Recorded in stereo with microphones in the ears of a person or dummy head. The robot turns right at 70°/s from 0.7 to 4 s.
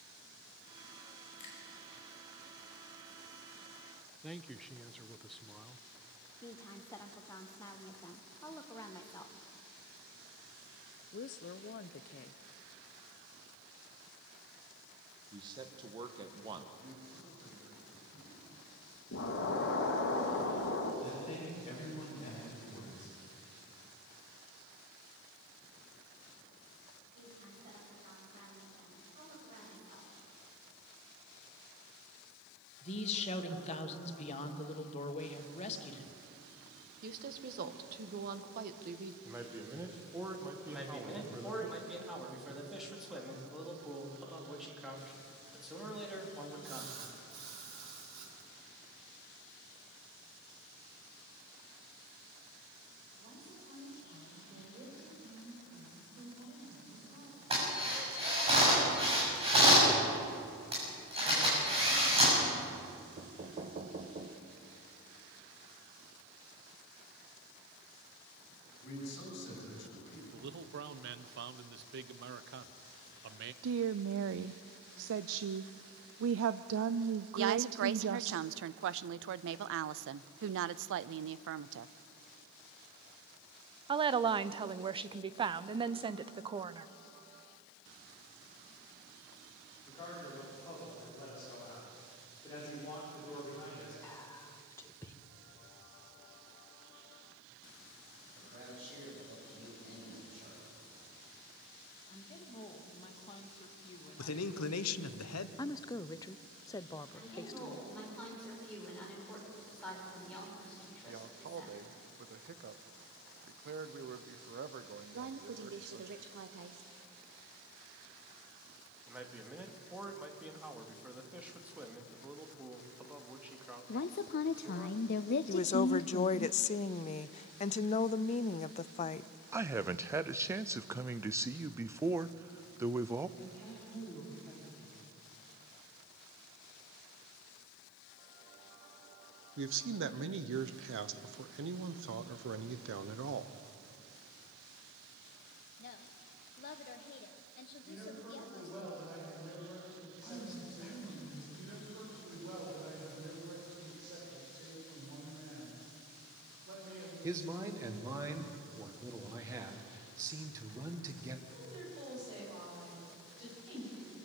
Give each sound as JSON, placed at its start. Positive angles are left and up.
{"t": 1.4, "sound": "a finger snap", "side_deg": 40, "distance_m": 5.5}
{"t": 4.2, "sound": "a man speaking", "side_deg": 0, "distance_m": 0.6}
{"t": 6.4, "sound": "a woman speaking", "side_deg": 15, "distance_m": 1.3}
{"t": 11.1, "sound": "a woman speaking", "side_deg": 50, "distance_m": 0.7}
{"t": 15.3, "sound": "a man speaking", "side_deg": -25, "distance_m": 1.2}
{"t": 16.8, "sound": "a man speaking", "side_deg": -80, "distance_m": 9.5}
{"t": 19.1, "sound": "an explosion", "side_deg": 60, "distance_m": 3.0}
{"t": 21.0, "sound": "a man speaking", "side_deg": 35, "distance_m": 7.0}
{"t": 27.1, "sound": "a woman speaking", "side_deg": -40, "distance_m": 9.0}
{"t": 32.8, "sound": "a man speaking", "side_deg": 35, "distance_m": 1.8}
{"t": 37.0, "sound": "a woman speaking", "side_deg": -50, "distance_m": 1.5}
{"t": 39.2, "sound": "a man speaking", "side_deg": -15, "distance_m": 1.5}
{"t": 40.7, "sound": "a man speaking", "side_deg": 0, "distance_m": 3.5}
{"t": 46.6, "sound": "a splash", "side_deg": -60, "distance_m": 5.0}
{"t": 53.2, "sound": "a woman speaking", "side_deg": -35, "distance_m": 7.0}
{"t": 57.5, "sound": "a drill", "side_deg": -30, "distance_m": 7.0}
{"t": 63.2, "sound": "knocking", "side_deg": -40, "distance_m": 1.2}
{"t": 68.8, "sound": "a man speaking", "side_deg": 60, "distance_m": 9.0}
{"t": 70.3, "sound": "a man speaking", "side_deg": -65, "distance_m": 1.0}
{"t": 73.6, "sound": "a woman speaking", "side_deg": -75, "distance_m": 0.5}
{"t": 77.3, "sound": "a woman speaking", "side_deg": -70, "distance_m": 0.5}
{"t": 83.9, "sound": "a woman speaking", "side_deg": -25, "distance_m": 0.7}
{"t": 89.8, "sound": "a man speaking", "side_deg": 20, "distance_m": 5.5}
{"t": 94.0, "sound": "whispering", "side_deg": 15, "distance_m": 1.2}
{"t": 98.3, "sound": "a man speaking", "side_deg": -45, "distance_m": 9.5}
{"t": 102.1, "sound": "a woman speaking", "side_deg": 30, "distance_m": 2.5}
{"t": 104.2, "sound": "a man speaking", "side_deg": 90, "distance_m": 1.1}
{"t": 105.6, "sound": "a woman speaking", "side_deg": 20, "distance_m": 0.6}
{"t": 107.2, "sound": "a woman speaking", "side_deg": 10, "distance_m": 6.5}
{"t": 111.0, "sound": "a man speaking", "side_deg": -50, "distance_m": 1.0}
{"t": 115.1, "sound": "a woman speaking", "side_deg": -65, "distance_m": 1.0}
{"t": 119.1, "sound": "a man speaking", "side_deg": -5, "distance_m": 2.0}
{"t": 123.9, "sound": "a woman speaking", "side_deg": 55, "distance_m": 0.5}
{"t": 125.5, "sound": "a woman speaking", "side_deg": 35, "distance_m": 0.5}
{"t": 129.5, "sound": "a man speaking", "side_deg": -15, "distance_m": 0.6}
{"t": 133.4, "sound": "a woman speaking", "side_deg": 15, "distance_m": 4.0}
{"t": 139.6, "sound": "a man speaking", "side_deg": -65, "distance_m": 1.0}
{"t": 145.8, "sound": "a woman speaking", "side_deg": 55, "distance_m": 1.0}
{"t": 147.8, "sound": "a man speaking", "side_deg": 0, "distance_m": 8.5}
{"t": 150.2, "sound": "a man speaking", "side_deg": -5, "distance_m": 9.5}
{"t": 151.5, "sound": "a man speaking", "side_deg": -65, "distance_m": 6.5}
{"t": 157.2, "sound": "a man speaking", "side_deg": -20, "distance_m": 1.7}
{"t": 161.5, "sound": "a woman speaking", "side_deg": -30, "distance_m": 9.5}